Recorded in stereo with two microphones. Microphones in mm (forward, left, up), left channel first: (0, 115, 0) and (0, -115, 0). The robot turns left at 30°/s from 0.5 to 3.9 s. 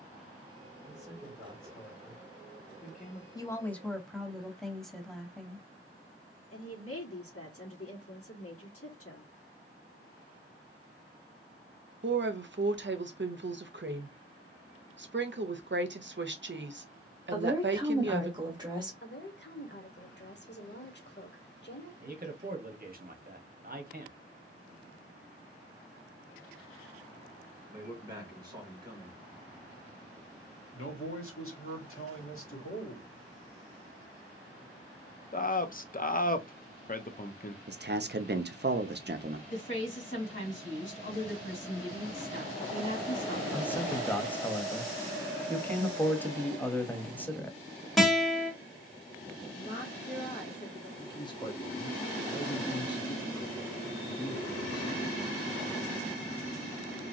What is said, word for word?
You always were a proud little thing, he said, laughing. And he had made these bets under the influence of Major Tifto. Pour over four tablespoonfuls of cream. Sprinkle with grated Swiss cheese. And let bake in the oven. A very common article of dress was a large cloak. Janet? You could afford litigation like that. I can't. They looked back and saw him coming. No voice was heard telling us to hold. Stop, stop, cried the pumpkin. His task had been to follow this gentleman. The phrase is sometimes used, although the person giving the stuff may not himself. On second thoughts, however, you can't afford to be other than considerate. Not your eye, said the woman. He's quite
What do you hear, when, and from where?
0.8 s a man speaking: 150° right, 1.6 m; by 3.2 s 140° left, 1.6 m
3.4 s a woman speaking: 15° left (ahead or behind), 0.8 m; by 5.7 s centre (ahead or behind), 0.8 m
6.5 s a woman speaking: 75° left (ahead or behind), 1.4 m
12.0 s a woman speaking: 50° right (ahead or behind), 0.7 m
17.3 s a woman speaking: 20° right (ahead or behind), 1.3 m
19.0 s a woman speaking: 50° left (ahead or behind), 0.9 m
22.0 s a man speaking: 40° right (ahead or behind), 1.0 m
27.7 s a man speaking: 15° right (ahead or behind), 1.7 m
30.7 s a man speaking: 70° left (ahead or behind), 1.5 m
35.3 s a man speaking: 40° left (ahead or behind), 0.5 m
37.7 s a man speaking: 45° right (ahead or behind), 0.5 m
39.5 s a woman speaking: 55° left (ahead or behind), 1.9 m
43.5 s a man speaking: 5° left (ahead or behind), 0.8 m
48.0 s a guitar: centre (ahead or behind), 1.2 m
49.5 s a woman speaking: 40° left (ahead or behind), 1.4 m
51.0 s a man speaking: 20° left (ahead or behind), 0.9 m